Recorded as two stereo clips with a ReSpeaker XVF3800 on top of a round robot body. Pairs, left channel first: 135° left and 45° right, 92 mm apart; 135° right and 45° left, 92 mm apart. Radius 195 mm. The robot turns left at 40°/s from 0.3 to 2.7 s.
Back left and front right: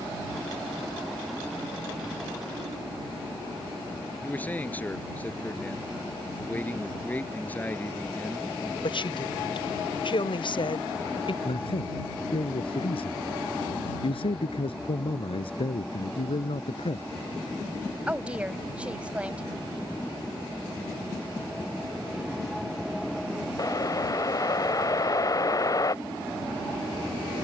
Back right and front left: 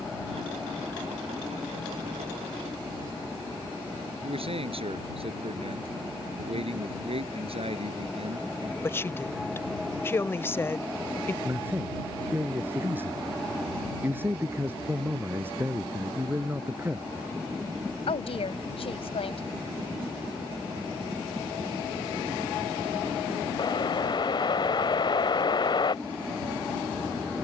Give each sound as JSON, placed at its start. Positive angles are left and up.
{"t": 4.2, "sound": "a man speaking", "azimuth_deg": 60}
{"t": 8.8, "sound": "a woman speaking", "azimuth_deg": 160}
{"t": 11.4, "sound": "a man speaking", "azimuth_deg": 115}
{"t": 18.1, "sound": "a woman speaking", "azimuth_deg": -120}
{"t": 23.6, "sound": "a whoosh", "azimuth_deg": -175}